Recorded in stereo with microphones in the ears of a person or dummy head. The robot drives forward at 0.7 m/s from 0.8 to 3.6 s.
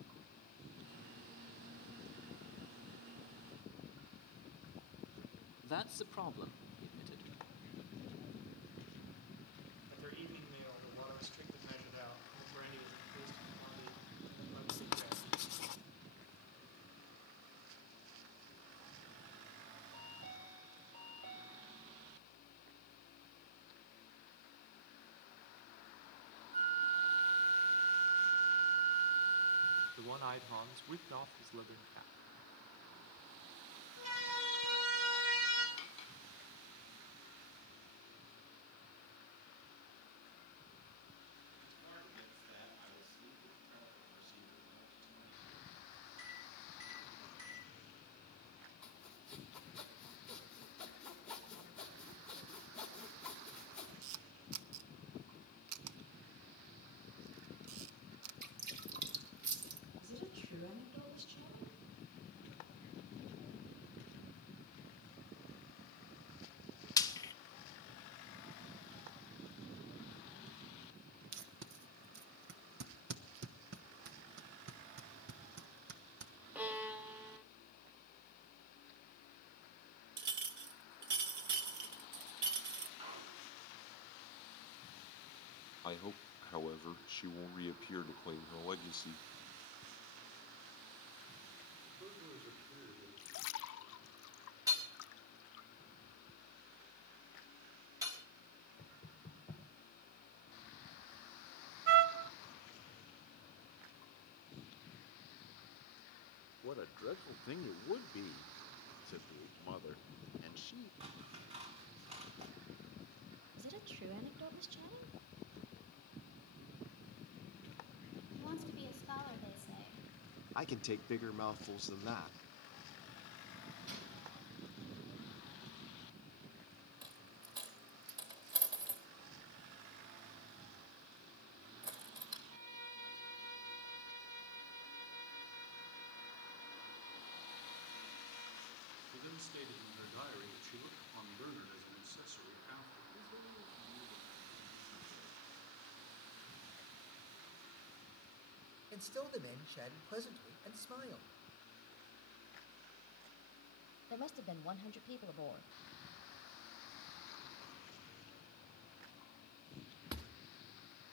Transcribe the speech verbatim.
That's the problem, he admitted. At their evening meal, the water was strictly measured out, and the brandy was increased in quantity by the sea cat. The one-eyed Hans whipped off his leathern cap. I hope, however, she won't reappear to claim her legacy. What a dreadful thing it would be, said the mother, and she... Is it a true anecdote, Miss Channing? He wants to be a scholar, they say. I can take bigger mouthfuls than that. She then stated in her diary that she looked upon Bernard as an accessory after. And still the men chatted pleasantly and smiled. There must have been one hundred people aboard.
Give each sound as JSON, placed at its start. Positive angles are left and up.
{"t": 5.6, "sound": "a man speaking", "side_deg": 55, "distance_m": 0.7}
{"t": 9.9, "sound": "a man speaking", "side_deg": -85, "distance_m": 5.0}
{"t": 14.7, "sound": "writing", "side_deg": 50, "distance_m": 0.9}
{"t": 19.9, "sound": "a chime", "side_deg": -85, "distance_m": 4.5}
{"t": 26.5, "sound": "a flute", "side_deg": -45, "distance_m": 1.4}
{"t": 30.0, "sound": "a man speaking", "side_deg": -55, "distance_m": 0.9}
{"t": 34.0, "sound": "a siren", "side_deg": -85, "distance_m": 10.0}
{"t": 35.8, "sound": "cutlery clinking", "side_deg": 35, "distance_m": 1.1}
{"t": 41.6, "sound": "a man speaking", "side_deg": -65, "distance_m": 9.5}
{"t": 46.2, "sound": "a microwave", "side_deg": -75, "distance_m": 9.5}
{"t": 48.8, "sound": "sawing", "side_deg": 5, "distance_m": 3.0}
{"t": 54.0, "sound": "a camera shutter", "side_deg": -80, "distance_m": 0.7}
{"t": 58.4, "sound": "dripping", "side_deg": -50, "distance_m": 1.2}
{"t": 60.0, "sound": "a woman speaking", "side_deg": -85, "distance_m": 8.5}
{"t": 67.0, "sound": "frying", "side_deg": 20, "distance_m": 0.7}
{"t": 71.3, "sound": "tape being pulled", "side_deg": -60, "distance_m": 1.1}
{"t": 76.5, "sound": "a violin", "side_deg": -5, "distance_m": 0.6}
{"t": 80.2, "sound": "a clink", "side_deg": -40, "distance_m": 0.8}
{"t": 83.0, "sound": "a clunk", "side_deg": -30, "distance_m": 2.5}
{"t": 85.8, "sound": "a man speaking", "side_deg": 20, "distance_m": 0.5}
{"t": 91.8, "sound": "a man speaking", "side_deg": -45, "distance_m": 7.0}
{"t": 93.2, "sound": "a splash", "side_deg": 70, "distance_m": 0.5}
{"t": 94.7, "sound": "hammering", "side_deg": -10, "distance_m": 4.0}
{"t": 98.8, "sound": "knocking", "side_deg": 15, "distance_m": 3.5}
{"t": 101.9, "sound": "a trumpet", "side_deg": -65, "distance_m": 0.5}
{"t": 106.6, "sound": "a man speaking", "side_deg": 70, "distance_m": 0.6}
{"t": 111.0, "sound": "scissors", "side_deg": -30, "distance_m": 1.9}
{"t": 113.6, "sound": "a woman speaking", "side_deg": -65, "distance_m": 1.1}
{"t": 118.3, "sound": "a woman speaking", "side_deg": 30, "distance_m": 3.5}
{"t": 120.5, "sound": "a man speaking", "side_deg": 75, "distance_m": 0.5}
{"t": 123.9, "sound": "a gunshot", "side_deg": -60, "distance_m": 2.5}
{"t": 127.0, "sound": "a dropped coin", "side_deg": -20, "distance_m": 1.6}
{"t": 132.5, "sound": "a violin", "side_deg": -45, "distance_m": 4.5}
{"t": 139.1, "sound": "a man speaking", "side_deg": -75, "distance_m": 4.5}
{"t": 143.1, "sound": "a man speaking", "side_deg": -75, "distance_m": 3.0}
{"t": 148.9, "sound": "a man speaking", "side_deg": -15, "distance_m": 1.7}
{"t": 154.1, "sound": "a woman speaking", "side_deg": 70, "distance_m": 0.8}
{"t": 160.1, "sound": "a thud", "side_deg": -20, "distance_m": 1.3}